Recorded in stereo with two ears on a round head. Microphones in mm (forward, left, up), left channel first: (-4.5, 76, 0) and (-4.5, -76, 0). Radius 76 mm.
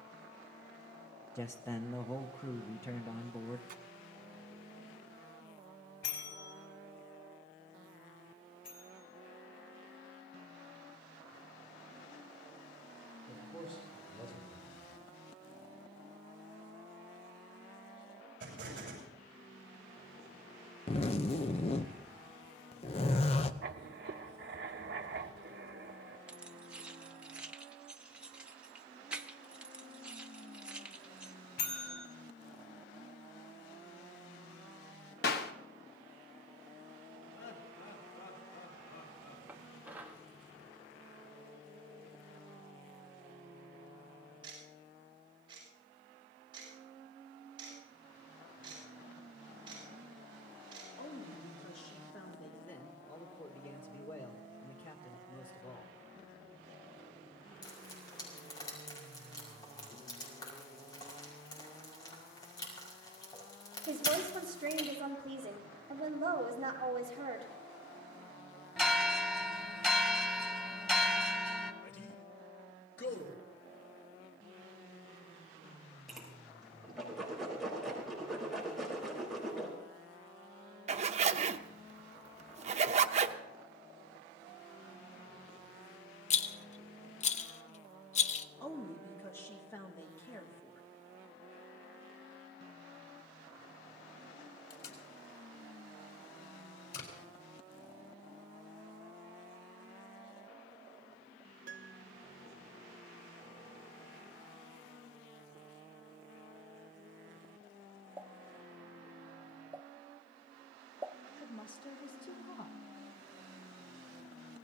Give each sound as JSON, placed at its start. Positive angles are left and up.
{"t": 1.4, "sound": "a man speaking", "side_deg": 15, "distance_m": 0.8}
{"t": 3.7, "sound": "a splash", "side_deg": -50, "distance_m": 1.5}
{"t": 6.0, "sound": "a bell", "side_deg": 70, "distance_m": 5.5}
{"t": 8.6, "sound": "a bell", "side_deg": 55, "distance_m": 3.0}
{"t": 13.3, "sound": "a man speaking", "side_deg": 35, "distance_m": 8.5}
{"t": 18.4, "sound": "an explosion", "side_deg": -50, "distance_m": 7.5}
{"t": 20.9, "sound": "a zipper", "side_deg": 35, "distance_m": 0.7}
{"t": 23.6, "sound": "writing", "side_deg": -65, "distance_m": 1.2}
{"t": 26.3, "sound": "keys jangling", "side_deg": -10, "distance_m": 0.9}
{"t": 31.6, "sound": "a bell", "side_deg": 60, "distance_m": 1.9}
{"t": 35.2, "sound": "a clap", "side_deg": 60, "distance_m": 1.1}
{"t": 37.3, "sound": "laughter", "side_deg": 85, "distance_m": 8.5}
{"t": 39.5, "sound": "dishes clattering", "side_deg": -10, "distance_m": 1.2}
{"t": 44.4, "sound": "ticking", "side_deg": -30, "distance_m": 8.5}
{"t": 51.0, "sound": "a woman speaking", "side_deg": 80, "distance_m": 5.0}
{"t": 52.6, "sound": "a man speaking", "side_deg": 50, "distance_m": 2.5}
{"t": 57.6, "sound": "frying", "side_deg": 25, "distance_m": 5.5}
{"t": 63.9, "sound": "a woman speaking", "side_deg": -30, "distance_m": 3.5}
{"t": 68.8, "sound": "a bell", "side_deg": 0, "distance_m": 1.4}
{"t": 71.8, "sound": "a man speaking", "side_deg": 80, "distance_m": 5.5}
{"t": 76.1, "sound": "a whoosh", "side_deg": 0, "distance_m": 4.5}
{"t": 80.9, "sound": "a zipper", "side_deg": -40, "distance_m": 0.8}
{"t": 86.3, "sound": "a rattle", "side_deg": 40, "distance_m": 0.8}
{"t": 88.6, "sound": "a woman speaking", "side_deg": 15, "distance_m": 2.0}
{"t": 94.7, "sound": "tape being pulled", "side_deg": 60, "distance_m": 4.0}
{"t": 101.7, "sound": "a piano", "side_deg": -50, "distance_m": 0.7}
{"t": 108.2, "sound": "a pop", "side_deg": -10, "distance_m": 0.7}
{"t": 111.4, "sound": "a woman speaking", "side_deg": 30, "distance_m": 1.3}